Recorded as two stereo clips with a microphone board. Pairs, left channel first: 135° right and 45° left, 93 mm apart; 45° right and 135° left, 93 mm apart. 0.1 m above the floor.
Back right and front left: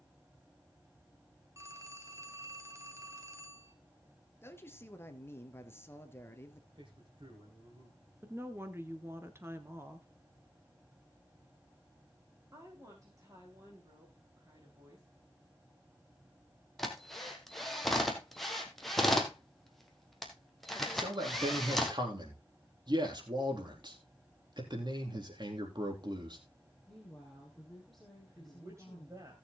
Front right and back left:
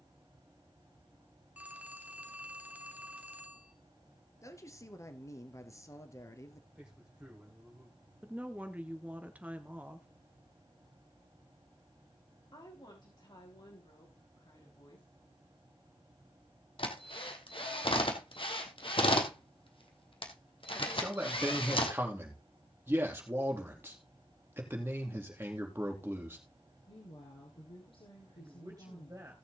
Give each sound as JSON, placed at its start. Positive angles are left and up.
{"t": 1.6, "sound": "a phone ringing", "azimuth_deg": 70, "distance_m": 1.3}
{"t": 4.4, "sound": "a man speaking", "azimuth_deg": -85, "distance_m": 1.7}
{"t": 6.8, "sound": "a man speaking", "azimuth_deg": 55, "distance_m": 4.0}
{"t": 8.2, "sound": "a woman speaking", "azimuth_deg": 75, "distance_m": 1.3}
{"t": 12.5, "sound": "a woman speaking", "azimuth_deg": -5, "distance_m": 6.5}
{"t": 16.8, "sound": "a drill", "azimuth_deg": -45, "distance_m": 2.5}
{"t": 20.9, "sound": "a man speaking", "azimuth_deg": 70, "distance_m": 3.5}
{"t": 26.9, "sound": "a woman speaking", "azimuth_deg": -45, "distance_m": 4.0}
{"t": 28.4, "sound": "a woman speaking", "azimuth_deg": 90, "distance_m": 3.5}